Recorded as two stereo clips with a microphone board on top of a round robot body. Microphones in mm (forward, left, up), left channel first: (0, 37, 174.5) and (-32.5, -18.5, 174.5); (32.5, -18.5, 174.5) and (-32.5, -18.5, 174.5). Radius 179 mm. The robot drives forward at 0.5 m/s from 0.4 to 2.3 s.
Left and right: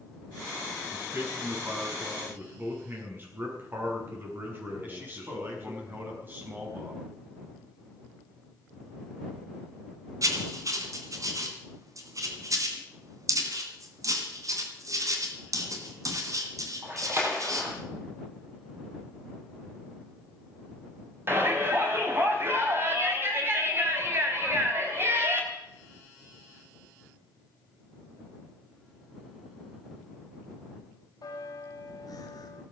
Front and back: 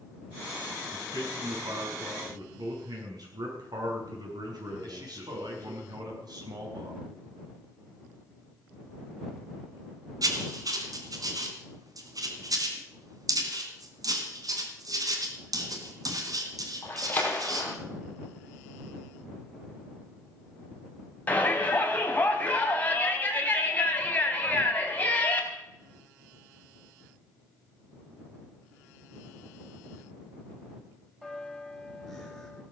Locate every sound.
0.9 s a man speaking: 175° right, 5.5 m
4.8 s a man speaking: straight behind, 5.5 m
10.2 s writing: 155° right, 3 m
16.8 s a splash: 65° right, 4.5 m
21.3 s a shout: 65° right, 4 m
31.2 s a bell: 85° left, 2 m